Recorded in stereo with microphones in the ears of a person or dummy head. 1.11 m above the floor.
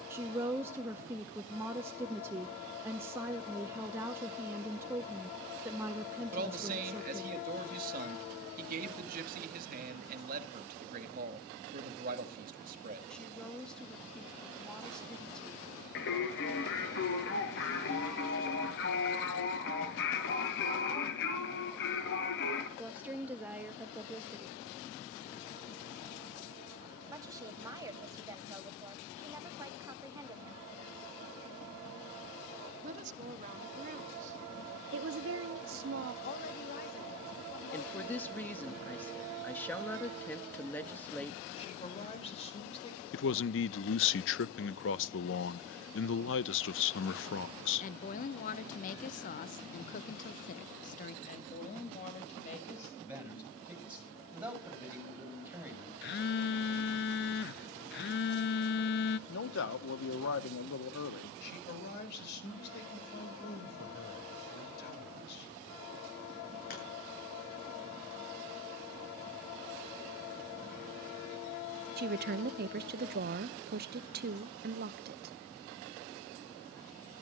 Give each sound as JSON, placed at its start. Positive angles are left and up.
{"t": 0.1, "sound": "a woman speaking", "side_deg": -15, "distance_m": 0.8}
{"t": 6.3, "sound": "a man speaking", "side_deg": -45, "distance_m": 2.0}
{"t": 13.1, "sound": "a woman speaking", "side_deg": 0, "distance_m": 1.9}
{"t": 15.9, "sound": "singing", "side_deg": 60, "distance_m": 3.5}
{"t": 22.8, "sound": "a woman speaking", "side_deg": -10, "distance_m": 1.2}
{"t": 27.1, "sound": "a woman speaking", "side_deg": -15, "distance_m": 1.7}
{"t": 32.8, "sound": "a woman speaking", "side_deg": -45, "distance_m": 1.8}
{"t": 34.9, "sound": "a woman speaking", "side_deg": -65, "distance_m": 0.7}
{"t": 36.2, "sound": "a woman speaking", "side_deg": 50, "distance_m": 1.4}
{"t": 37.7, "sound": "a woman speaking", "side_deg": 5, "distance_m": 1.9}
{"t": 41.6, "sound": "a man speaking", "side_deg": 30, "distance_m": 5.0}
{"t": 43.1, "sound": "a man speaking", "side_deg": 60, "distance_m": 0.8}
{"t": 47.8, "sound": "a woman speaking", "side_deg": 40, "distance_m": 0.6}
{"t": 51.2, "sound": "a woman speaking", "side_deg": 40, "distance_m": 5.0}
{"t": 53.0, "sound": "a man speaking", "side_deg": -10, "distance_m": 6.5}
{"t": 56.0, "sound": "a phone buzzing", "side_deg": 50, "distance_m": 0.6}
{"t": 59.3, "sound": "a man speaking", "side_deg": 70, "distance_m": 1.7}
{"t": 61.4, "sound": "a man speaking", "side_deg": 50, "distance_m": 5.5}
{"t": 66.7, "sound": "chopping", "side_deg": 50, "distance_m": 9.0}
{"t": 72.0, "sound": "a woman speaking", "side_deg": -45, "distance_m": 0.8}